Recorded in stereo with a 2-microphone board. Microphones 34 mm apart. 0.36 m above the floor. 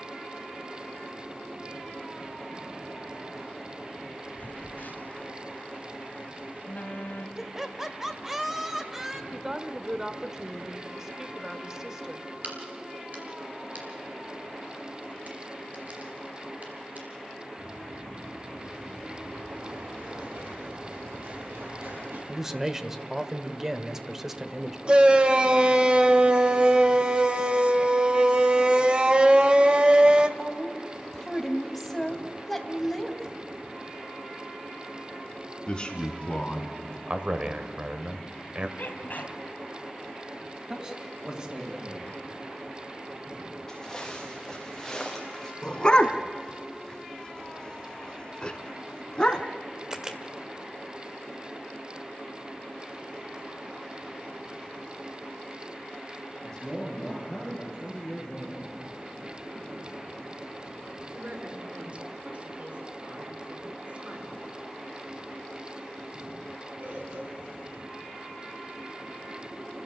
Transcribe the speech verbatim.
He thought it a good opportunity to speak about his sister. Hallucinations often begin as persistent images. Pardon me, sir. Let me live. This week, Vaughn. I've read Anne Riderman. Anne... Oops. What's the story?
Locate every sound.
4.4 s a phone buzzing: 65° left (ahead or behind), 1.2 m
7.4 s laughter: 10° right (ahead or behind), 1.2 m
9.3 s a woman speaking: 20° right (ahead or behind), 0.8 m
12.4 s a crack: 50° right (ahead or behind), 3.5 m
17.6 s running footsteps: 75° right (ahead or behind), 4 m; by 22.2 s 90° right, 8 m
22.3 s a man speaking: 15° right (ahead or behind), 1.1 m
24.9 s a shout: 30° right (ahead or behind), 1.3 m
30.4 s a woman speaking: 5° left (ahead or behind), 2.5 m
35.7 s a man speaking: 25° left (ahead or behind), 3 m
37.1 s a man speaking: 35° right (ahead or behind), 1.4 m
38.8 s a sneeze: 60° left (ahead or behind), 2 m
40.7 s a man speaking: 30° right (ahead or behind), 2.5 m
43.7 s footsteps: 10° left (ahead or behind), 7 m; by 45.5 s 5° left (ahead or behind), 5 m
45.6 s a dog barking: 25° left (ahead or behind), 1.1 m
49.9 s a camera shutter: 20° right (ahead or behind), 1.3 m
56.4 s a man speaking: 5° left (ahead or behind), 6.5 m
61.1 s a woman speaking: 50° right (ahead or behind), 5.5 m
66.8 s a bird: 75° right (ahead or behind), 5 m